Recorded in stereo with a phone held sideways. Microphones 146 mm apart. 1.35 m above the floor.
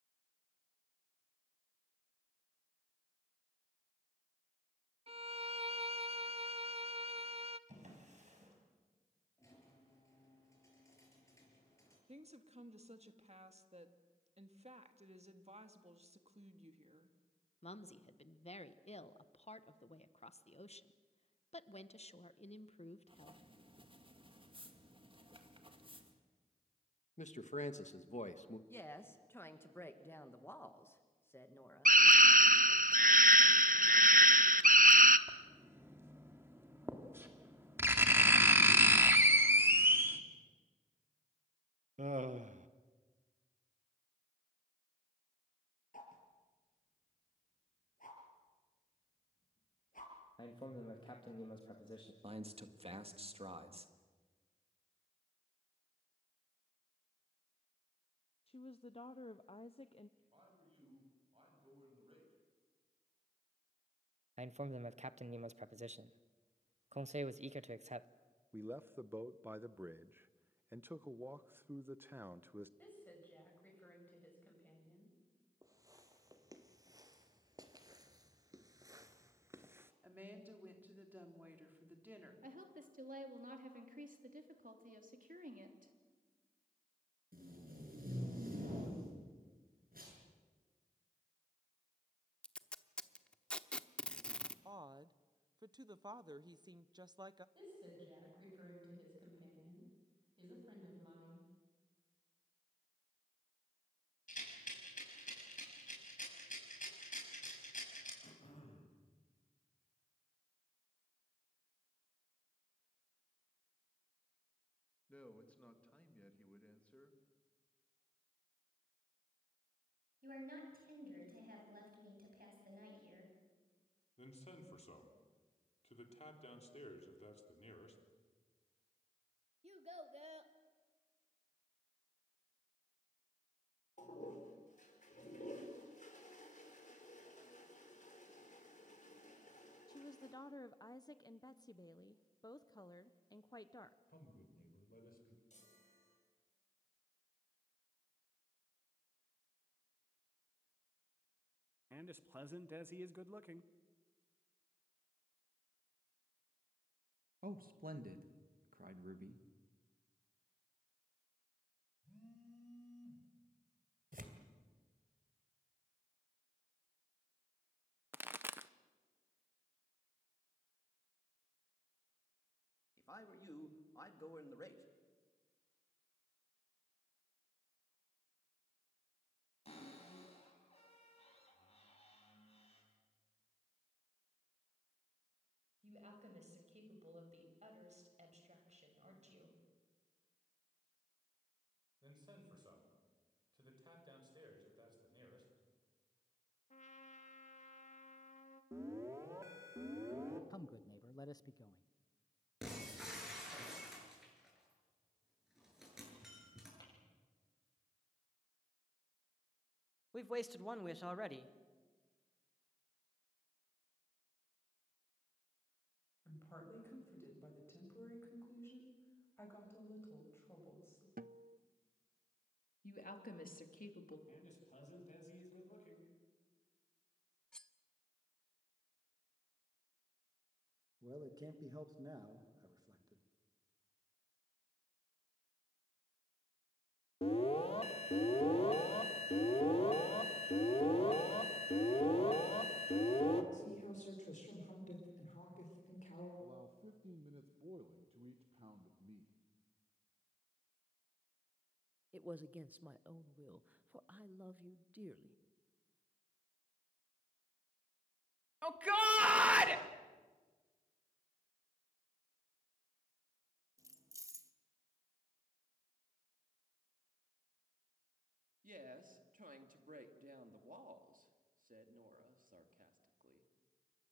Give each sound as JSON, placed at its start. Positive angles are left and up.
{"t": 5.1, "sound": "a violin", "side_deg": -45, "distance_m": 0.7}
{"t": 7.7, "sound": "a drawer", "side_deg": -55, "distance_m": 6.0}
{"t": 9.4, "sound": "a squeak", "side_deg": 20, "distance_m": 5.5}
{"t": 12.1, "sound": "a woman speaking", "side_deg": -45, "distance_m": 1.8}
{"t": 17.6, "sound": "a woman speaking", "side_deg": 45, "distance_m": 1.0}
{"t": 23.1, "sound": "writing", "side_deg": -35, "distance_m": 2.0}
{"t": 27.2, "sound": "a man speaking", "side_deg": 55, "distance_m": 1.3}
{"t": 28.7, "sound": "a woman speaking", "side_deg": 15, "distance_m": 1.6}
{"t": 31.9, "sound": "a scream", "side_deg": -65, "distance_m": 1.2}
{"t": 35.3, "sound": "writing", "side_deg": -15, "distance_m": 2.0}
{"t": 42.0, "sound": "laughter", "side_deg": -55, "distance_m": 0.9}
{"t": 45.9, "sound": "a whoosh", "side_deg": 65, "distance_m": 5.0}
{"t": 50.4, "sound": "a man speaking", "side_deg": 35, "distance_m": 2.0}
{"t": 52.2, "sound": "a man speaking", "side_deg": -45, "distance_m": 1.8}
{"t": 58.5, "sound": "a woman speaking", "side_deg": 40, "distance_m": 0.6}
{"t": 60.2, "sound": "a man speaking", "side_deg": -40, "distance_m": 8.5}
{"t": 64.4, "sound": "a man speaking", "side_deg": -50, "distance_m": 0.8}
{"t": 68.5, "sound": "a man speaking", "side_deg": -15, "distance_m": 0.8}
{"t": 72.8, "sound": "a woman speaking", "side_deg": 15, "distance_m": 9.0}
{"t": 75.6, "sound": "footsteps", "side_deg": -20, "distance_m": 3.0}
{"t": 80.0, "sound": "a woman speaking", "side_deg": -10, "distance_m": 4.0}
{"t": 82.4, "sound": "a woman speaking", "side_deg": -65, "distance_m": 3.0}
{"t": 87.3, "sound": "tape being pulled", "side_deg": -75, "distance_m": 7.5}
{"t": 92.4, "sound": "tape being pulled", "side_deg": 5, "distance_m": 0.9}
{"t": 94.7, "sound": "a woman speaking", "side_deg": -30, "distance_m": 0.8}
{"t": 97.5, "sound": "a woman speaking", "side_deg": -35, "distance_m": 7.5}
{"t": 104.3, "sound": "a rattle", "side_deg": 60, "distance_m": 6.0}
{"t": 108.2, "sound": "throat clearing", "side_deg": 45, "distance_m": 5.5}
{"t": 115.1, "sound": "a man speaking", "side_deg": 10, "distance_m": 2.0}
{"t": 120.2, "sound": "a woman speaking", "side_deg": -80, "distance_m": 9.0}
{"t": 124.2, "sound": "a man speaking", "side_deg": 45, "distance_m": 3.5}
{"t": 129.6, "sound": "a child speaking", "side_deg": -45, "distance_m": 2.0}
{"t": 134.0, "sound": "a toilet flushing", "side_deg": 60, "distance_m": 5.0}
{"t": 139.9, "sound": "a woman speaking", "side_deg": 25, "distance_m": 0.9}
{"t": 144.1, "sound": "a man speaking", "side_deg": 90, "distance_m": 6.0}
{"t": 145.5, "sound": "a chime", "side_deg": 55, "distance_m": 5.0}
{"t": 151.9, "sound": "a man speaking", "side_deg": -15, "distance_m": 1.0}
{"t": 157.4, "sound": "a man speaking", "side_deg": -75, "distance_m": 1.8}
{"t": 162.0, "sound": "a phone buzzing", "side_deg": 0, "distance_m": 7.5}
{"t": 164.1, "sound": "tearing paper", "side_deg": -70, "distance_m": 2.5}
{"t": 168.1, "sound": "a pop", "side_deg": -15, "distance_m": 0.7}
{"t": 173.0, "sound": "a man speaking", "side_deg": 20, "distance_m": 2.5}
{"t": 179.7, "sound": "a cupboard door", "side_deg": 45, "distance_m": 6.0}
{"t": 185.8, "sound": "a woman speaking", "side_deg": -50, "distance_m": 5.5}
{"t": 192.0, "sound": "a man speaking", "side_deg": -30, "distance_m": 7.0}
{"t": 196.7, "sound": "a trumpet", "side_deg": 55, "distance_m": 1.9}
{"t": 198.7, "sound": "an alarm", "side_deg": -20, "distance_m": 2.5}
{"t": 200.5, "sound": "a man speaking", "side_deg": 25, "distance_m": 0.8}
{"t": 202.6, "sound": "breaking glass", "side_deg": 0, "distance_m": 8.5}
{"t": 206.8, "sound": "tapping", "side_deg": 25, "distance_m": 9.0}
{"t": 210.1, "sound": "a man speaking", "side_deg": 0, "distance_m": 1.2}
{"t": 216.2, "sound": "a woman speaking", "side_deg": 15, "distance_m": 8.5}
{"t": 221.2, "sound": "a guitar", "side_deg": -75, "distance_m": 0.6}
{"t": 222.8, "sound": "a woman speaking", "side_deg": 70, "distance_m": 3.0}
{"t": 224.3, "sound": "a man speaking", "side_deg": 55, "distance_m": 8.0}
{"t": 227.5, "sound": "cutlery clinking", "side_deg": 5, "distance_m": 1.0}
{"t": 231.0, "sound": "a man speaking", "side_deg": -25, "distance_m": 1.8}
{"t": 237.2, "sound": "an alarm", "side_deg": 40, "distance_m": 2.0}
{"t": 243.5, "sound": "a woman speaking", "side_deg": 55, "distance_m": 4.0}
{"t": 246.4, "sound": "a man speaking", "side_deg": -40, "distance_m": 1.5}
{"t": 252.1, "sound": "a man speaking", "side_deg": -10, "distance_m": 0.9}
{"t": 258.6, "sound": "a shout", "side_deg": -10, "distance_m": 1.9}
{"t": 263.8, "sound": "keys jangling", "side_deg": -20, "distance_m": 1.0}
{"t": 268.6, "sound": "a woman speaking", "side_deg": -65, "distance_m": 2.0}